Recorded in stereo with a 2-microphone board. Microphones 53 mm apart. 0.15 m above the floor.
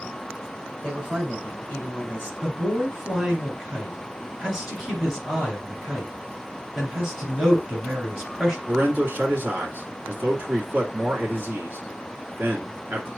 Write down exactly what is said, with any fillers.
They were finding it, even when they stopped. A boy flying a kite has to keep his eye on the kite and has to note the various pressure. Lorenzo shut his eyes, as though to reflect more at his ease. Then, after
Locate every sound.
0.8 s a man speaking: 25° left (ahead or behind), 3.5 m
2.4 s a man speaking: 10° right (ahead or behind), 2.5 m
8.7 s a man speaking: 40° right (ahead or behind), 1.9 m